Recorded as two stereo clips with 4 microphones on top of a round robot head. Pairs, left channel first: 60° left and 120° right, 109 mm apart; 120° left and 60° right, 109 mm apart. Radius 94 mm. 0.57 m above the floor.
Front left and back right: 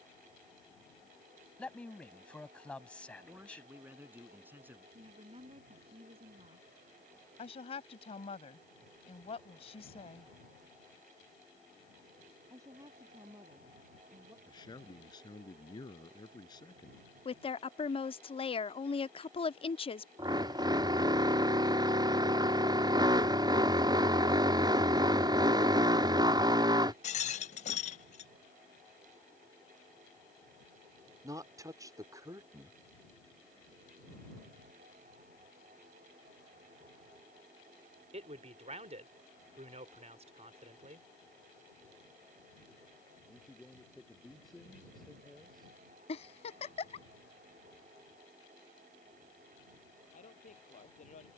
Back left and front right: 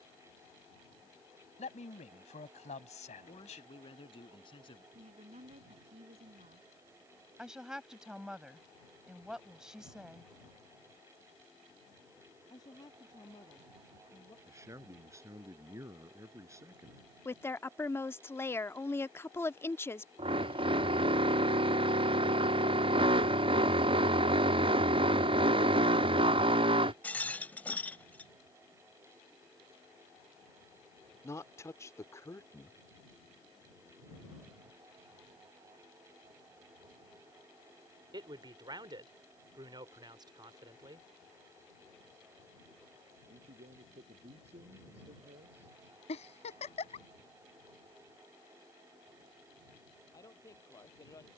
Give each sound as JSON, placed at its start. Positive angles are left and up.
{"t": 1.6, "sound": "a man speaking", "azimuth_deg": 140}
{"t": 3.3, "sound": "a man speaking", "azimuth_deg": 165}
{"t": 5.0, "sound": "a woman speaking", "azimuth_deg": -85}
{"t": 7.4, "sound": "a woman speaking", "azimuth_deg": 25}
{"t": 12.5, "sound": "a woman speaking", "azimuth_deg": 180}
{"t": 14.5, "sound": "a man speaking", "azimuth_deg": 5}
{"t": 17.2, "sound": "a woman speaking", "azimuth_deg": 55}
{"t": 20.2, "sound": "a drill", "azimuth_deg": -80}
{"t": 27.0, "sound": "a rattle", "azimuth_deg": 45}
{"t": 31.2, "sound": "a woman speaking", "azimuth_deg": -175}
{"t": 38.1, "sound": "a man speaking", "azimuth_deg": -110}
{"t": 43.3, "sound": "a man speaking", "azimuth_deg": -30}
{"t": 46.1, "sound": "a giggle", "azimuth_deg": 90}
{"t": 50.1, "sound": "a man speaking", "azimuth_deg": 60}